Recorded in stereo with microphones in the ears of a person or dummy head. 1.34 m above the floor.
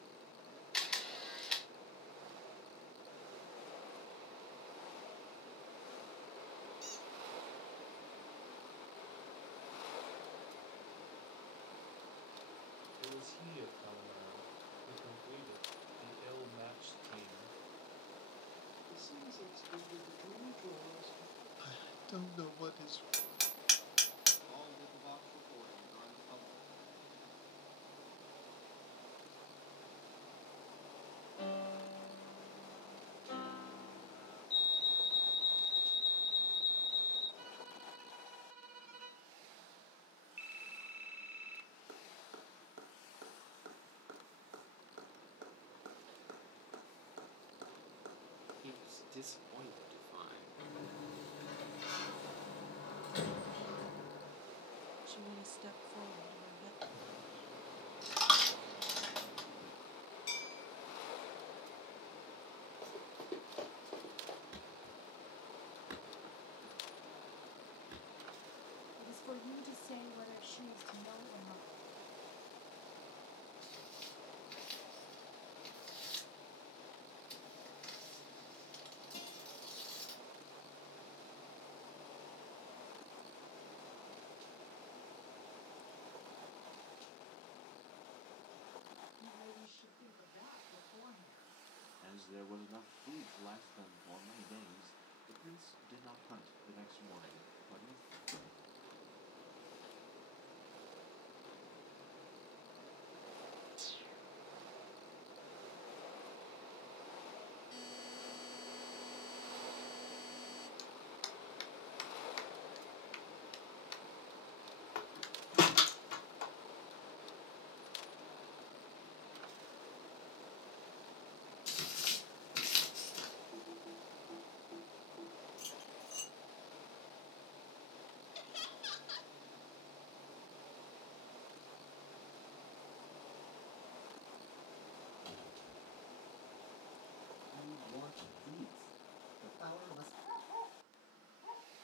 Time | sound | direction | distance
0.7 | a camera shutter | centre (ahead or behind) | 0.8 m
6.8 | a squeak | 5° right (ahead or behind) | 1.1 m
13.0 | a man speaking | 35° right (ahead or behind) | 0.9 m
18.9 | a woman speaking | 5° left (ahead or behind) | 3 m
21.6 | a man speaking | 30° left (ahead or behind) | 0.5 m
23.1 | hammering | 5° right (ahead or behind) | 1.5 m
24.5 | a man speaking | 30° left (ahead or behind) | 3.5 m
31.4 | a piano | 55° left (ahead or behind) | 2 m
34.5 | a fire alarm | 10° left (ahead or behind) | 0.9 m
37.4 | a violin | 35° right (ahead or behind) | 0.5 m
40.4 | a phone ringing | 10° right (ahead or behind) | 0.8 m
41.9 | dripping | 65° right (ahead or behind) | 0.8 m
48.6 | a man speaking | 35° right (ahead or behind) | 0.6 m
50.6 | a sliding door | 55° left (ahead or behind) | 0.9 m
55.1 | a woman speaking | 30° right (ahead or behind) | 0.5 m
56.8 | a dropped coin | centre (ahead or behind) | 1.0 m
60.3 | a bell | 85° left | 1.9 m
62.8 | running footsteps | 10° left (ahead or behind) | 2.5 m
64.5 | a thud | 45° right (ahead or behind) | 1.1 m
69.0 | a woman speaking | 75° left (ahead or behind) | 1.6 m
73.6 | tearing paper | 5° left (ahead or behind) | 2.5 m
79.1 | a guitar | 35° left (ahead or behind) | 3 m
89.2 | a woman speaking | 85° left | 3 m
92.0 | a man speaking | 5° right (ahead or behind) | 0.6 m
98.1 | a door slam | 10° left (ahead or behind) | 1.4 m
103.8 | a whoosh | 30° right (ahead or behind) | 1.7 m
107.7 | a buzzer | 25° left (ahead or behind) | 0.9 m
110.8 | a clap | 30° left (ahead or behind) | 0.9 m
115.0 | a door slam | 50° left (ahead or behind) | 0.6 m
121.7 | tearing paper | 90° left | 1.4 m
123.5 | typing on a keyboard | 20° right (ahead or behind) | 1.0 m
125.6 | cutlery clinking | 25° left (ahead or behind) | 2 m
128.3 | laughter | 35° left (ahead or behind) | 0.7 m
135.2 | a cupboard door | 20° right (ahead or behind) | 1.9 m
137.5 | a man speaking | 45° left (ahead or behind) | 1.3 m
140.2 | a dog barking | 55° left (ahead or behind) | 3.5 m